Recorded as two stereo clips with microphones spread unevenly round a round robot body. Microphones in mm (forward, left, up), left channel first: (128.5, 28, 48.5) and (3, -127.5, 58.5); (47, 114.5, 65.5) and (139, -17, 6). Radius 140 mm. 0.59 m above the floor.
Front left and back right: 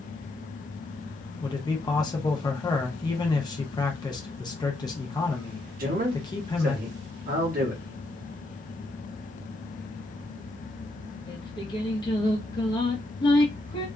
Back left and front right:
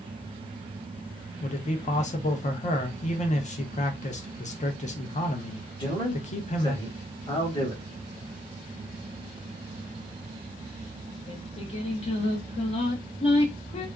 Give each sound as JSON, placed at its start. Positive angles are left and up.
{"t": 1.4, "sound": "a man speaking", "azimuth_deg": 85, "distance_m": 0.6}
{"t": 5.8, "sound": "a man speaking", "azimuth_deg": -155, "distance_m": 1.1}
{"t": 11.3, "sound": "singing", "azimuth_deg": 75, "distance_m": 1.0}